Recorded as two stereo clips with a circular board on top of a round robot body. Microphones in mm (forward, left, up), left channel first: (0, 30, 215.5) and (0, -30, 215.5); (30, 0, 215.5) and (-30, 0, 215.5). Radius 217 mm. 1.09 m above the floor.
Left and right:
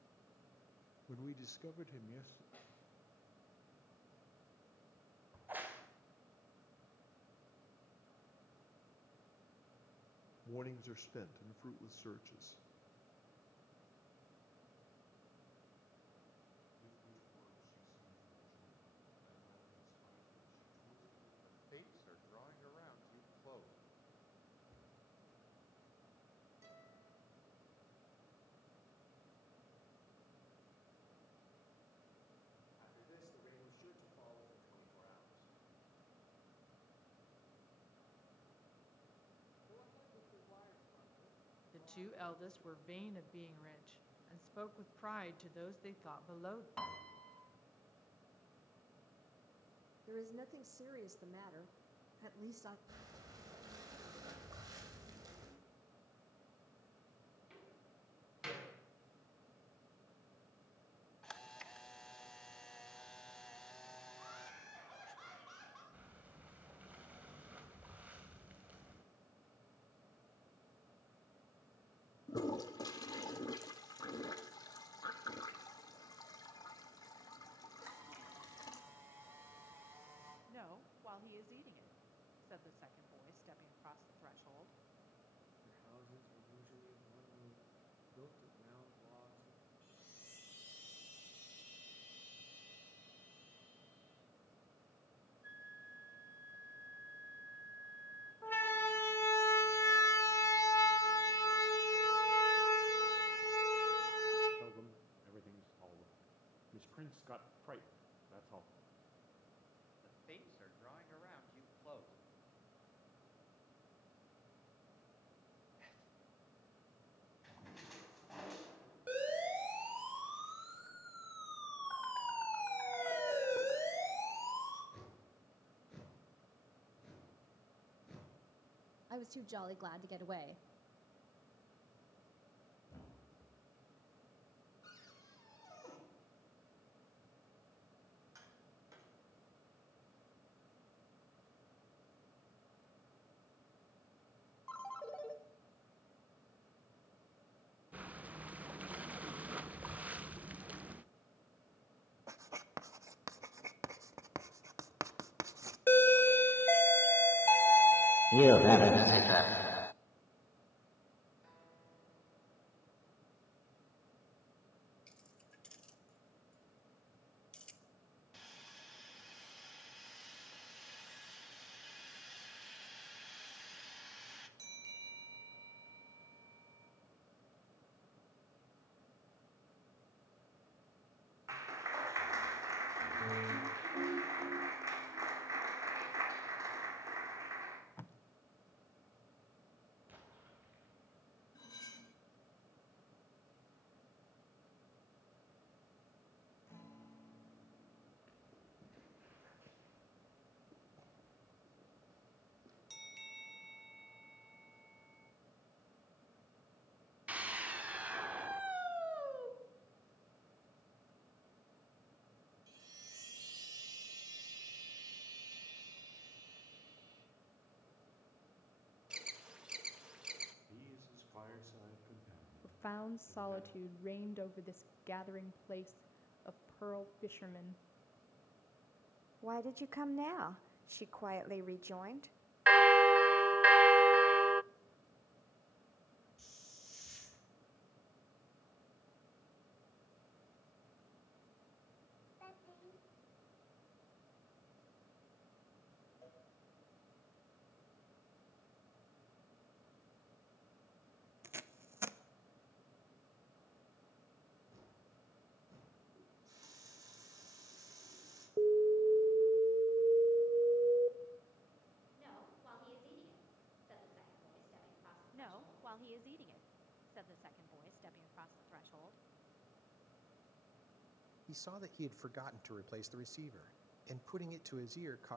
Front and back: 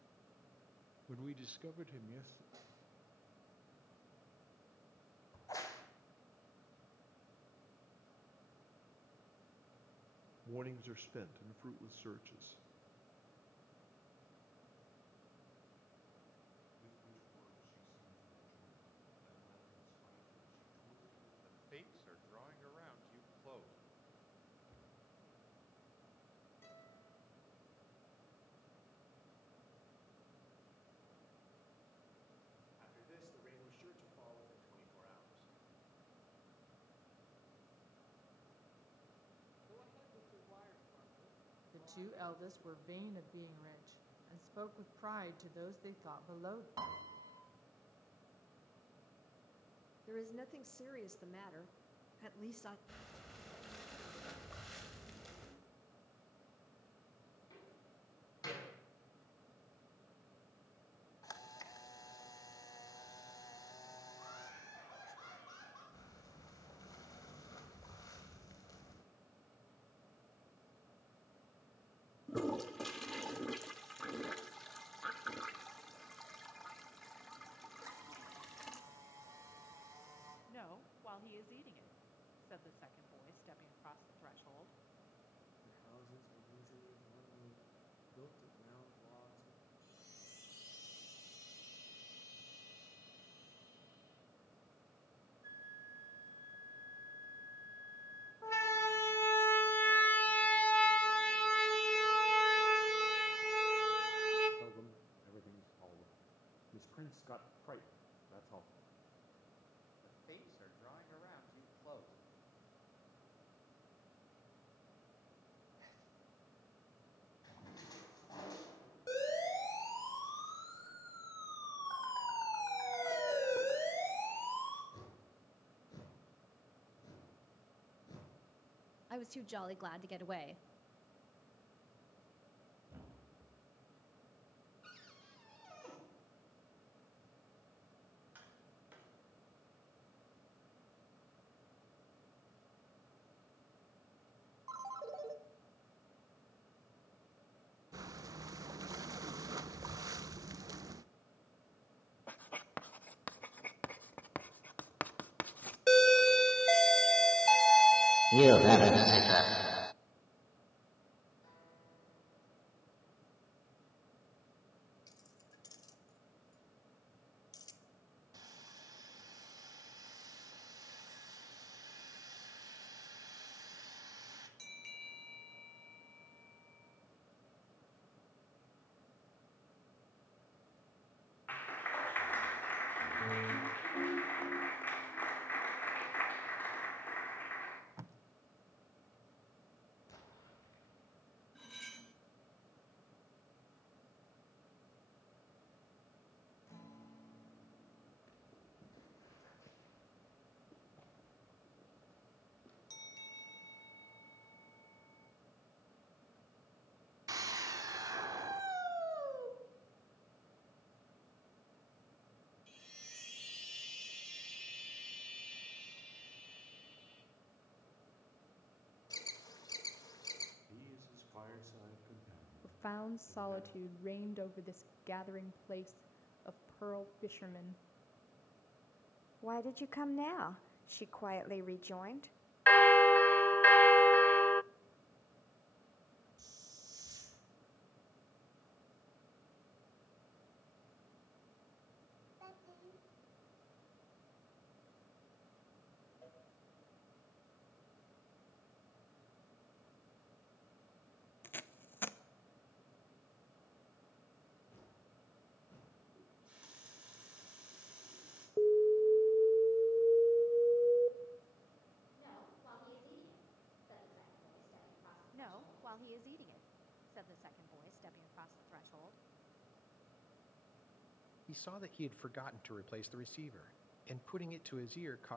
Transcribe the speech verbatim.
When we discovered him yesterday, mornings are spent in fruitless searches. Fates are drawing around you close. After this, the rain was sure to fall within twenty-four hours. The two eldest were vain of being rich, and spoke with pride to those they thought below them. There is nothing serious the matter. At least I... No, while he is eating it, said the second boy, stepping across the threshold. Their houses are usually of one room, built of round logs. Tell them everything's all right. Miss Prince got frightened, that's all. The fates are drawing around you close. I was too jolly glad to get away. You better say that. Fireside companion. Profound solitude reigned over this gathering place of pearl fishermen. Why did you come now? She quietly rejoined. No, while he is eating it, said the second boy, stepping across the threshold. He saw that he had forgotten to replace the receiver, and putting it to his ear caught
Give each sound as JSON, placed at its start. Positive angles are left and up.
{"t": 1.1, "sound": "a man speaking", "azimuth_deg": 95, "distance_m": 1.1}
{"t": 2.5, "sound": "a snare drum", "azimuth_deg": 155, "distance_m": 1.7}
{"t": 5.3, "sound": "a crack", "azimuth_deg": -30, "distance_m": 3.0}
{"t": 10.4, "sound": "a man speaking", "azimuth_deg": 125, "distance_m": 0.7}
{"t": 16.8, "sound": "a man speaking", "azimuth_deg": 55, "distance_m": 9.0}
{"t": 21.4, "sound": "a man speaking", "azimuth_deg": 100, "distance_m": 1.7}
{"t": 24.7, "sound": "a cupboard door", "azimuth_deg": -125, "distance_m": 1.5}
{"t": 26.6, "sound": "a guitar", "azimuth_deg": -55, "distance_m": 8.5}
{"t": 32.8, "sound": "a man speaking", "azimuth_deg": 85, "distance_m": 6.0}
{"t": 39.7, "sound": "a man speaking", "azimuth_deg": 95, "distance_m": 4.0}
{"t": 41.7, "sound": "a woman speaking", "azimuth_deg": 165, "distance_m": 1.4}
{"t": 46.8, "sound": "a piano", "azimuth_deg": 165, "distance_m": 3.0}
{"t": 50.1, "sound": "a woman speaking", "azimuth_deg": -80, "distance_m": 1.1}
{"t": 52.9, "sound": "breathing", "azimuth_deg": -85, "distance_m": 3.5}
{"t": 57.5, "sound": "a door slam", "azimuth_deg": -10, "distance_m": 9.0}
{"t": 61.2, "sound": "a camera shutter", "azimuth_deg": 10, "distance_m": 1.7}
{"t": 64.1, "sound": "laughter", "azimuth_deg": -5, "distance_m": 10.0}
{"t": 65.9, "sound": "breathing", "azimuth_deg": -25, "distance_m": 2.0}
{"t": 72.3, "sound": "a toilet flushing", "azimuth_deg": 85, "distance_m": 1.2}
{"t": 77.8, "sound": "a camera shutter", "azimuth_deg": -140, "distance_m": 7.5}
{"t": 80.5, "sound": "a woman speaking", "azimuth_deg": -55, "distance_m": 1.6}
{"t": 85.6, "sound": "a man speaking", "azimuth_deg": -35, "distance_m": 2.0}
{"t": 89.8, "sound": "a chime", "azimuth_deg": 30, "distance_m": 7.0}
{"t": 95.4, "sound": "a flute", "azimuth_deg": -155, "distance_m": 7.0}
{"t": 98.4, "sound": "a siren", "azimuth_deg": 35, "distance_m": 2.5}
{"t": 104.6, "sound": "a man speaking", "azimuth_deg": -20, "distance_m": 1.5}
{"t": 110.0, "sound": "a man speaking", "azimuth_deg": 20, "distance_m": 3.0}
{"t": 115.8, "sound": "whispering", "azimuth_deg": -165, "distance_m": 3.5}
{"t": 117.4, "sound": "a splash", "azimuth_deg": 0, "distance_m": 4.0}
{"t": 119.1, "sound": "a siren", "azimuth_deg": -25, "distance_m": 6.5}
{"t": 124.9, "sound": "a whoosh", "azimuth_deg": 5, "distance_m": 6.5}
{"t": 129.1, "sound": "a woman speaking", "azimuth_deg": -95, "distance_m": 0.7}
{"t": 132.9, "sound": "a thud", "azimuth_deg": 130, "distance_m": 4.0}
{"t": 134.8, "sound": "a cupboard door", "azimuth_deg": 75, "distance_m": 5.5}
{"t": 138.3, "sound": "tapping", "azimuth_deg": -120, "distance_m": 5.5}
{"t": 144.7, "sound": "a ringtone", "azimuth_deg": 160, "distance_m": 1.1}
{"t": 147.9, "sound": "breathing", "azimuth_deg": -155, "distance_m": 0.5}
{"t": 152.3, "sound": "writing", "azimuth_deg": -60, "distance_m": 0.9}
{"t": 155.9, "sound": "a doorbell", "azimuth_deg": 75, "distance_m": 0.5}
{"t": 161.4, "sound": "a guitar", "azimuth_deg": -15, "distance_m": 9.0}
{"t": 165.1, "sound": "keys jangling", "azimuth_deg": 15, "distance_m": 0.7}
{"t": 168.3, "sound": "sawing", "azimuth_deg": 180, "distance_m": 3.0}
{"t": 174.6, "sound": "a bell", "azimuth_deg": -85, "distance_m": 4.0}
{"t": 181.5, "sound": "a clap", "azimuth_deg": -60, "distance_m": 3.0}
{"t": 188.0, "sound": "tape being pulled", "azimuth_deg": 140, "distance_m": 0.8}
{"t": 190.1, "sound": "an explosion", "azimuth_deg": -30, "distance_m": 5.5}
{"t": 191.6, "sound": "cutlery clinking", "azimuth_deg": 90, "distance_m": 0.9}
{"t": 196.7, "sound": "a guitar", "azimuth_deg": 40, "distance_m": 2.0}
{"t": 198.3, "sound": "footsteps", "azimuth_deg": 30, "distance_m": 1.2}
{"t": 202.9, "sound": "a bell", "azimuth_deg": -5, "distance_m": 1.6}
{"t": 207.3, "sound": "a scream", "azimuth_deg": -160, "distance_m": 3.5}
{"t": 212.7, "sound": "a chime", "azimuth_deg": -80, "distance_m": 1.0}
{"t": 219.1, "sound": "an alarm", "azimuth_deg": -15, "distance_m": 1.5}
{"t": 220.7, "sound": "a man speaking", "azimuth_deg": -135, "distance_m": 3.5}
{"t": 222.6, "sound": "a woman speaking", "azimuth_deg": 45, "distance_m": 0.8}
{"t": 229.4, "sound": "a woman speaking", "azimuth_deg": -50, "distance_m": 0.8}
{"t": 232.7, "sound": "a bell", "azimuth_deg": -40, "distance_m": 0.5}
{"t": 236.4, "sound": "a hiss", "azimuth_deg": 175, "distance_m": 0.8}
{"t": 242.4, "sound": "a child speaking", "azimuth_deg": 150, "distance_m": 1.6}
{"t": 246.2, "sound": "a cowbell", "azimuth_deg": 55, "distance_m": 2.5}
{"t": 251.4, "sound": "tape being pulled", "azimuth_deg": -50, "distance_m": 1.0}
{"t": 254.7, "sound": "a whoosh", "azimuth_deg": -60, "distance_m": 7.0}
{"t": 256.1, "sound": "a running tap", "azimuth_deg": -110, "distance_m": 4.0}
{"t": 258.6, "sound": "an alarm", "azimuth_deg": -80, "distance_m": 1.0}
{"t": 262.2, "sound": "a woman speaking", "azimuth_deg": -15, "distance_m": 6.0}
{"t": 265.3, "sound": "a woman speaking", "azimuth_deg": -145, "distance_m": 1.1}
{"t": 271.5, "sound": "a man speaking", "azimuth_deg": -65, "distance_m": 0.7}